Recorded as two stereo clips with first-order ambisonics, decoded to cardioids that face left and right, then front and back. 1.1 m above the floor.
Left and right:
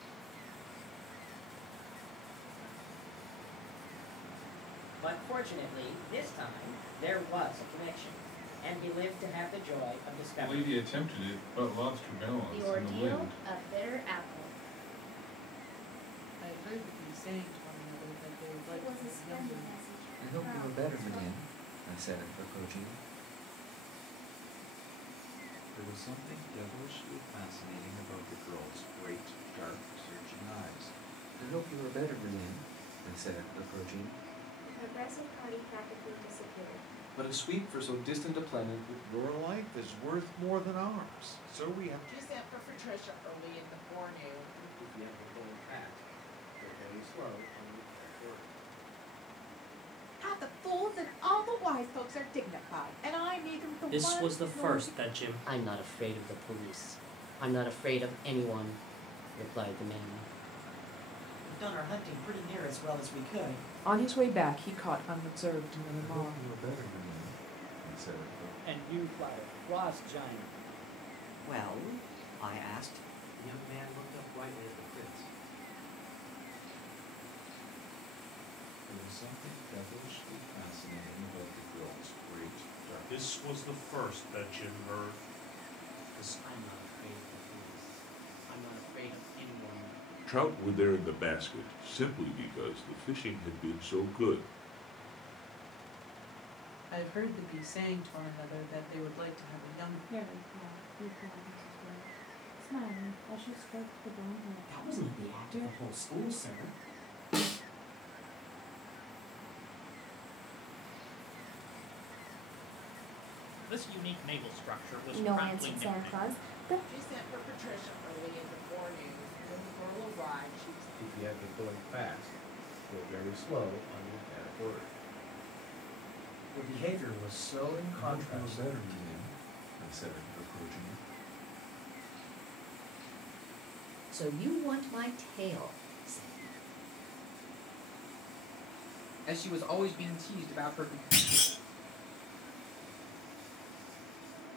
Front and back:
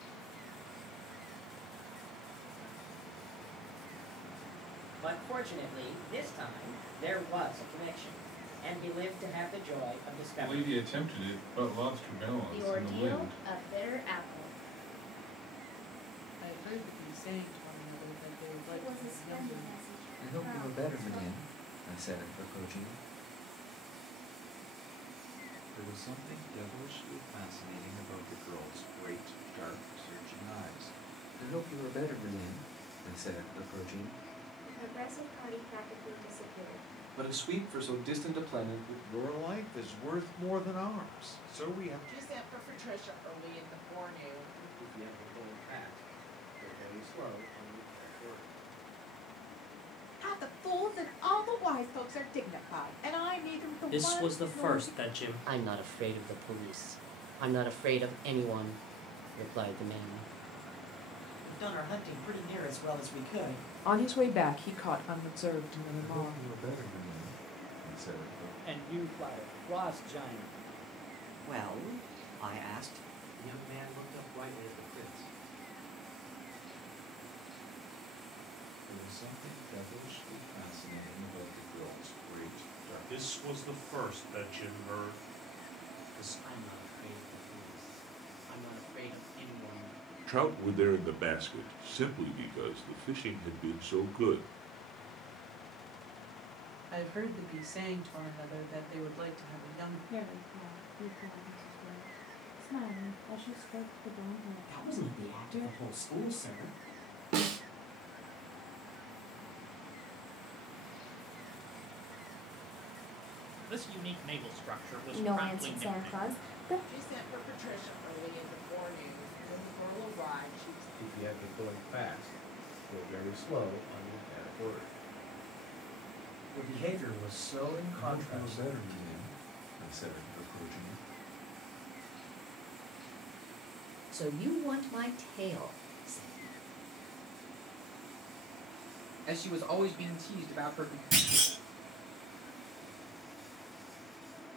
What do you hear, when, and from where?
5.0 s a man speaking: 100° left, 0.9 m
10.4 s a man speaking: 95° left, 1.9 m
12.5 s a woman speaking: 20° right, 0.9 m
16.4 s a woman speaking: 5° right, 0.8 m
18.7 s a woman speaking: 120° left, 1.9 m
20.2 s a man speaking: 65° right, 0.9 m
25.7 s a man speaking: 150° left, 0.7 m
31.4 s a man speaking: 50° right, 1.0 m
34.7 s a woman speaking: 85° left, 1.5 m
37.2 s a man speaking: 120° left, 1.6 m
39.0 s a man speaking: 75° right, 0.8 m
42.1 s a woman speaking: 120° left, 1.1 m
44.8 s a man speaking: 130° left, 1.7 m
50.2 s a woman speaking: 20° left, 1.0 m
53.9 s a man speaking: 40° right, 0.7 m
55.5 s a woman speaking: 170° left, 0.7 m
61.4 s a man speaking: straight ahead, 1.4 m
63.9 s a woman speaking: straight ahead, 0.6 m
66.0 s a man speaking: 105° right, 0.7 m
68.7 s a man speaking: 100° right, 0.6 m
71.5 s a man speaking: 125° left, 0.8 m
73.4 s a man speaking: 125° left, 1.5 m
78.9 s a man speaking: 135° left, 1.3 m
83.1 s a man speaking: 125° left, 1.3 m
86.4 s a woman speaking: 95° left, 2 m
90.3 s a man speaking: 155° left, 0.7 m
96.9 s a woman speaking: 105° left, 1.2 m
100.1 s a woman speaking: 20° left, 0.9 m
104.7 s a woman speaking: 5° left, 1.4 m
107.3 s a snare drum: 170° left, 0.6 m
113.7 s a man speaking: 110° left, 0.6 m
115.1 s a woman speaking: 85° right, 0.5 m
116.9 s a woman speaking: 15° left, 1.2 m
121.0 s a man speaking: 5° left, 1.7 m
126.5 s a man speaking: 110° left, 1.9 m
128.0 s a man speaking: straight ahead, 1.3 m
134.1 s a woman speaking: 125° right, 0.6 m
139.3 s a man speaking: 135° left, 1.7 m
141.1 s a clunk: 110° left, 2 m